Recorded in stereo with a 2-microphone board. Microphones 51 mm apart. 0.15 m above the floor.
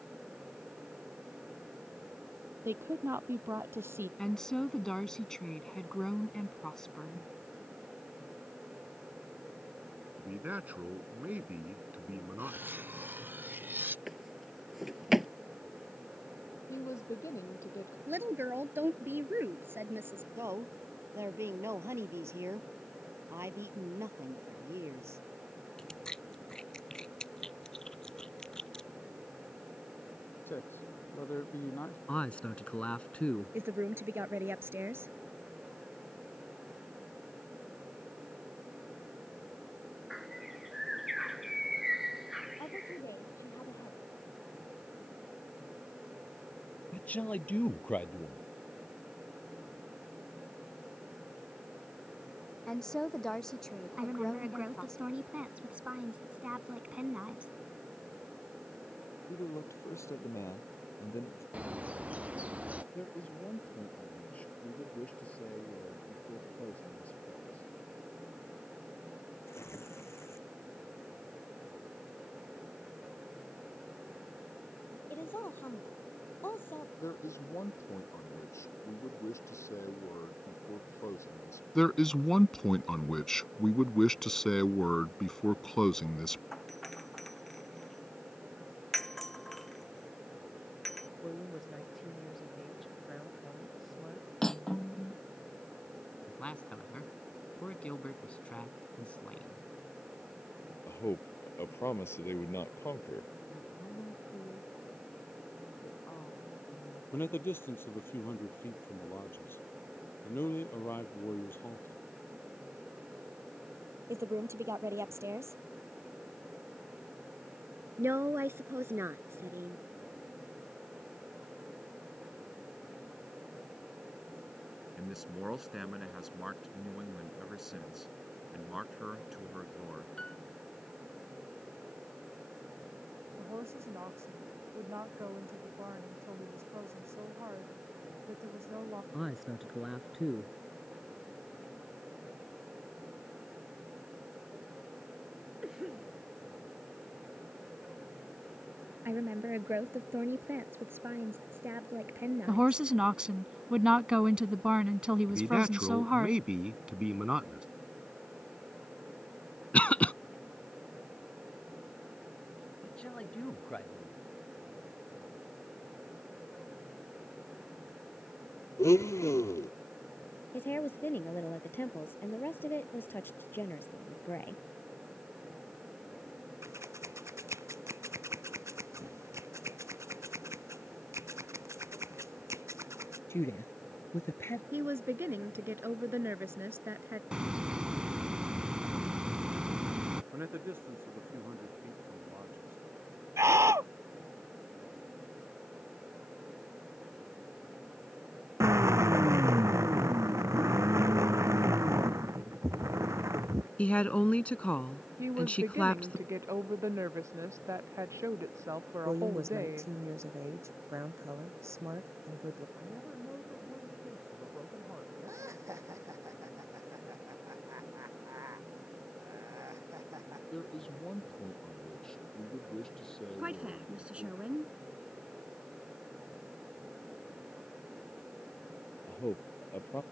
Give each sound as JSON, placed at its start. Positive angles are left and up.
{"t": 2.6, "sound": "a woman speaking", "side_deg": -55}
{"t": 4.2, "sound": "a woman speaking", "side_deg": 10}
{"t": 10.2, "sound": "a man speaking", "side_deg": -35}
{"t": 12.4, "sound": "cutlery clinking", "side_deg": -40}
{"t": 14.1, "sound": "a drawer", "side_deg": -5}
{"t": 16.7, "sound": "a woman speaking", "side_deg": 75}
{"t": 18.1, "sound": "a woman speaking", "side_deg": -50}
{"t": 20.4, "sound": "a woman speaking", "side_deg": -60}
{"t": 25.8, "sound": "chewing", "side_deg": 15}
{"t": 30.5, "sound": "a man speaking", "side_deg": 45}
{"t": 32.1, "sound": "a man speaking", "side_deg": 25}
{"t": 33.5, "sound": "a woman speaking", "side_deg": -50}
{"t": 40.1, "sound": "a bird", "side_deg": -5}
{"t": 42.6, "sound": "a woman speaking", "side_deg": 85}
{"t": 46.9, "sound": "a man speaking", "side_deg": 30}
{"t": 52.7, "sound": "a woman speaking", "side_deg": 10}
{"t": 54.0, "sound": "a woman speaking", "side_deg": -25}
{"t": 59.3, "sound": "a man speaking", "side_deg": 75}
{"t": 61.5, "sound": "a bird", "side_deg": -30}
{"t": 62.9, "sound": "a man speaking", "side_deg": 25}
{"t": 69.4, "sound": "tearing paper", "side_deg": 60}
{"t": 75.1, "sound": "a woman speaking", "side_deg": 45}
{"t": 77.0, "sound": "a man speaking", "side_deg": 70}
{"t": 81.8, "sound": "a man speaking", "side_deg": 10}
{"t": 86.5, "sound": "a doorbell", "side_deg": 5}
{"t": 91.2, "sound": "a woman speaking", "side_deg": 0}
{"t": 94.4, "sound": "cutlery clinking", "side_deg": 10}
{"t": 96.3, "sound": "a man speaking", "side_deg": 25}
{"t": 100.9, "sound": "a man speaking", "side_deg": 60}
{"t": 103.5, "sound": "a woman speaking", "side_deg": 45}
{"t": 107.1, "sound": "a man speaking", "side_deg": 50}
{"t": 114.1, "sound": "a woman speaking", "side_deg": -65}
{"t": 118.0, "sound": "a woman speaking", "side_deg": -55}
{"t": 125.0, "sound": "a man speaking", "side_deg": -5}
{"t": 130.2, "sound": "a piano", "side_deg": 20}
{"t": 133.4, "sound": "a woman speaking", "side_deg": -55}
{"t": 139.1, "sound": "a man speaking", "side_deg": -5}
{"t": 145.6, "sound": "a cough", "side_deg": -10}
{"t": 149.1, "sound": "a woman speaking", "side_deg": -50}
{"t": 152.5, "sound": "a woman speaking", "side_deg": -20}
{"t": 155.3, "sound": "a man speaking", "side_deg": -20}
{"t": 159.7, "sound": "a cough", "side_deg": 30}
{"t": 162.8, "sound": "a man speaking", "side_deg": 20}
{"t": 168.8, "sound": "a blender", "side_deg": 70}
{"t": 170.5, "sound": "a woman speaking", "side_deg": 45}
{"t": 176.6, "sound": "scissors", "side_deg": -65}
{"t": 183.3, "sound": "a woman speaking", "side_deg": 60}
{"t": 184.7, "sound": "a woman speaking", "side_deg": -55}
{"t": 187.3, "sound": "a hiss", "side_deg": -20}
{"t": 190.3, "sound": "a man speaking", "side_deg": -45}
{"t": 193.4, "sound": "a scream", "side_deg": -70}
{"t": 198.6, "sound": "a drill", "side_deg": -75}
{"t": 203.8, "sound": "a woman speaking", "side_deg": 25}
{"t": 205.2, "sound": "a woman speaking", "side_deg": -75}
{"t": 209.1, "sound": "a woman speaking", "side_deg": -65}
{"t": 212.8, "sound": "a man speaking", "side_deg": -15}
{"t": 215.2, "sound": "laughter", "side_deg": -80}
{"t": 220.5, "sound": "a man speaking", "side_deg": 10}
{"t": 223.4, "sound": "a woman speaking", "side_deg": -25}
{"t": 229.1, "sound": "a man speaking", "side_deg": 45}